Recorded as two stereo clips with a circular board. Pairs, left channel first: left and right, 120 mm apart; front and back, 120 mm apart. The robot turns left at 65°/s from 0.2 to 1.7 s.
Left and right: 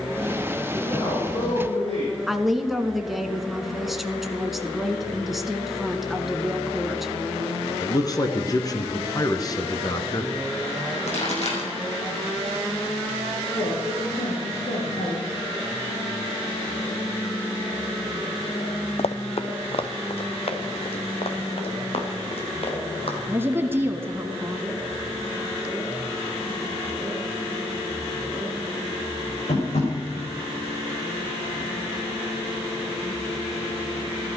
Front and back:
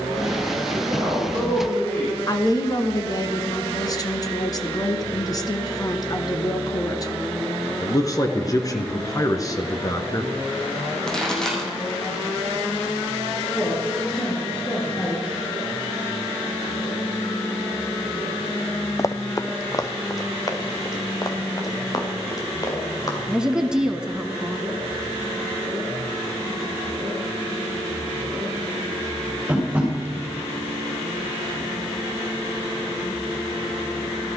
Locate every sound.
0.8 s a man speaking: 130° left, 7 m; by 2.1 s 75° left, 7 m
2.3 s a woman speaking: 5° right, 1.2 m
7.8 s a man speaking: 45° left, 1.6 m
11.1 s a pop: 85° left, 5.5 m
13.5 s a woman speaking: 65° left, 6 m
19.0 s running footsteps: 60° left, 0.5 m; by 23.2 s 55° left, 4 m
23.3 s a woman speaking: 110° right, 1.1 m
29.5 s tapping: 105° left, 8 m